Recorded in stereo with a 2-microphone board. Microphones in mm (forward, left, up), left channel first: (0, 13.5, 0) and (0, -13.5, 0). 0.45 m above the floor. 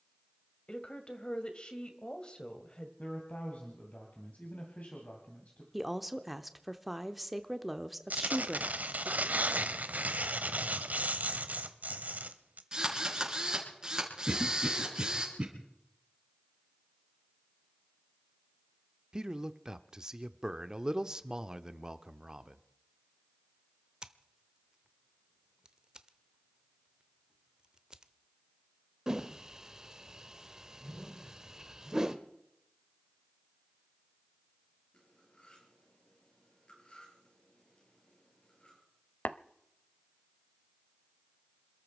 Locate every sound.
0.7 s a woman speaking: 35° left (ahead or behind), 2 m
3.0 s a man speaking: 65° left (ahead or behind), 2.5 m
5.7 s a woman speaking: centre (ahead or behind), 0.9 m
8.1 s tearing paper: 75° right (ahead or behind), 0.9 m
12.7 s a drill: 30° right (ahead or behind), 4.5 m
14.3 s a cough: 35° right (ahead or behind), 3.5 m
19.1 s a man speaking: 20° right (ahead or behind), 0.7 m
24.0 s scissors: 30° right (ahead or behind), 0.8 m
29.1 s a whoosh: 20° right (ahead or behind), 1.1 m
34.9 s cutlery clinking: 40° left (ahead or behind), 5.5 m
39.2 s tapping: 80° left, 0.6 m